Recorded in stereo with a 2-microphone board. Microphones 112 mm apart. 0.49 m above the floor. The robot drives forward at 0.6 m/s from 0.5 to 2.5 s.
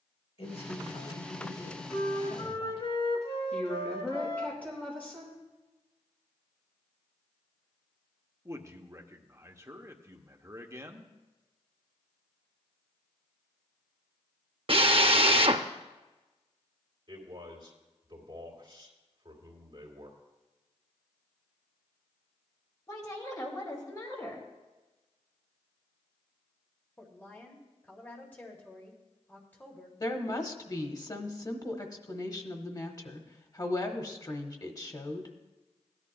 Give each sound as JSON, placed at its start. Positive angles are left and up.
{"t": 0.4, "sound": "a man speaking", "side_deg": 65, "distance_m": 3.0}
{"t": 1.9, "sound": "a flute", "side_deg": 45, "distance_m": 1.8}
{"t": 3.5, "sound": "a woman speaking", "side_deg": 15, "distance_m": 4.0}
{"t": 8.4, "sound": "a man speaking", "side_deg": -25, "distance_m": 0.8}
{"t": 14.7, "sound": "a drill", "side_deg": -55, "distance_m": 0.5}
{"t": 17.1, "sound": "a man speaking", "side_deg": -45, "distance_m": 2.0}
{"t": 22.9, "sound": "a woman speaking", "side_deg": 30, "distance_m": 2.5}
{"t": 27.0, "sound": "a woman speaking", "side_deg": 15, "distance_m": 2.0}
{"t": 30.0, "sound": "a woman speaking", "side_deg": 35, "distance_m": 1.1}